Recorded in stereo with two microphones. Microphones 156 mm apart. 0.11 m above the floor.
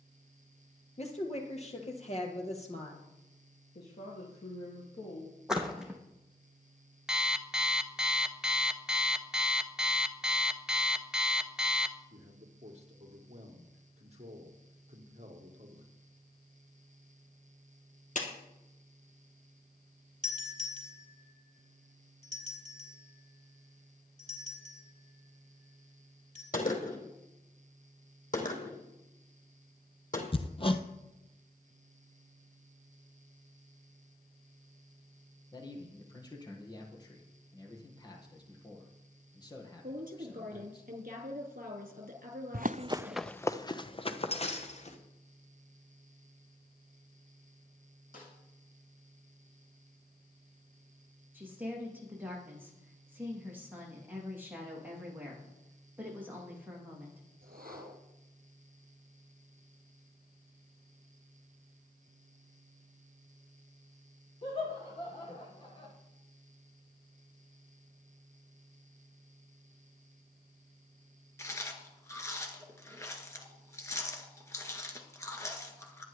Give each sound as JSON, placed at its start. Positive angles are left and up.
{"t": 1.0, "sound": "a woman speaking", "side_deg": 40, "distance_m": 3.0}
{"t": 3.8, "sound": "a woman speaking", "side_deg": 70, "distance_m": 4.5}
{"t": 5.5, "sound": "a splash", "side_deg": -5, "distance_m": 2.5}
{"t": 7.1, "sound": "an alarm clock", "side_deg": -5, "distance_m": 0.7}
{"t": 12.1, "sound": "a man speaking", "side_deg": -40, "distance_m": 3.5}
{"t": 18.1, "sound": "a clap", "side_deg": 50, "distance_m": 3.0}
{"t": 20.2, "sound": "a doorbell", "side_deg": 50, "distance_m": 4.5}
{"t": 26.5, "sound": "a gunshot", "side_deg": 55, "distance_m": 2.5}
{"t": 30.3, "sound": "hammering", "side_deg": 30, "distance_m": 1.1}
{"t": 35.5, "sound": "a man speaking", "side_deg": 25, "distance_m": 4.0}
{"t": 39.8, "sound": "a woman speaking", "side_deg": -55, "distance_m": 3.0}
{"t": 42.5, "sound": "running footsteps", "side_deg": -65, "distance_m": 0.7}
{"t": 48.1, "sound": "a snare drum", "side_deg": 60, "distance_m": 6.5}
{"t": 51.3, "sound": "a woman speaking", "side_deg": -10, "distance_m": 7.0}
{"t": 57.4, "sound": "a whoosh", "side_deg": -65, "distance_m": 2.5}
{"t": 64.4, "sound": "laughter", "side_deg": 35, "distance_m": 5.0}
{"t": 71.4, "sound": "chewing", "side_deg": 15, "distance_m": 1.7}